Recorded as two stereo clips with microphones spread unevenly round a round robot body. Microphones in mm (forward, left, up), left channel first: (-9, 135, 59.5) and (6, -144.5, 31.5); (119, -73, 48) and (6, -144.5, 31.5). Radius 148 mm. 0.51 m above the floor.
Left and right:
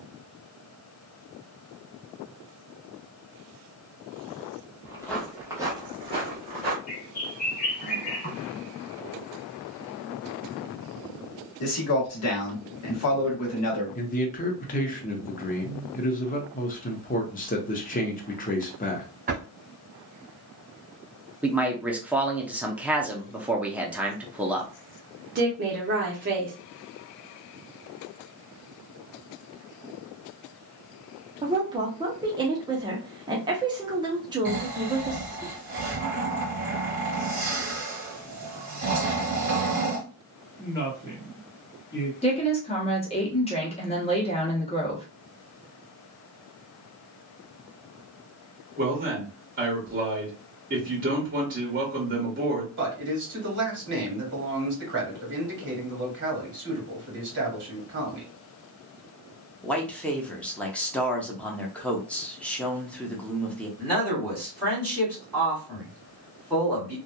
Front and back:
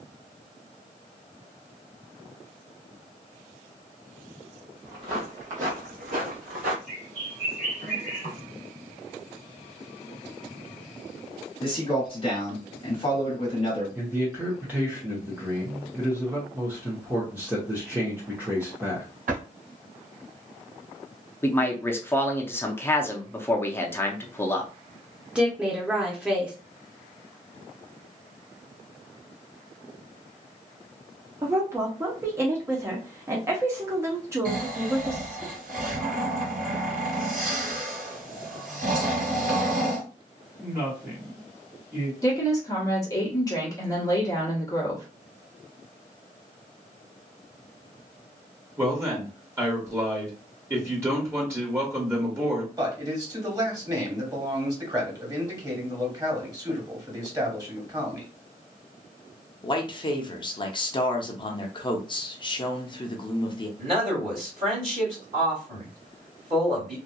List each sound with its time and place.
4.8 s footsteps: 135° left, 0.5 m; by 6.8 s 155° right, 1.7 m
6.9 s a bird: 150° left, 1.1 m
11.6 s a man speaking: 90° left, 1.3 m
13.9 s a man speaking: 150° left, 0.8 m
19.3 s a drawer: 150° right, 1.3 m
21.4 s a man speaking: 30° right, 0.6 m
25.4 s a woman speaking: 80° right, 0.9 m
31.4 s a woman speaking: 130° right, 0.7 m
34.5 s snoring: 150° right, 1.3 m
40.6 s a woman speaking: 165° left, 1.1 m
42.2 s a woman speaking: 60° left, 1.2 m
48.8 s a man speaking: 105° right, 1.4 m
52.8 s a man speaking: 105° right, 1.8 m
59.6 s a man speaking: straight ahead, 0.8 m
63.8 s a man speaking: 165° right, 1.8 m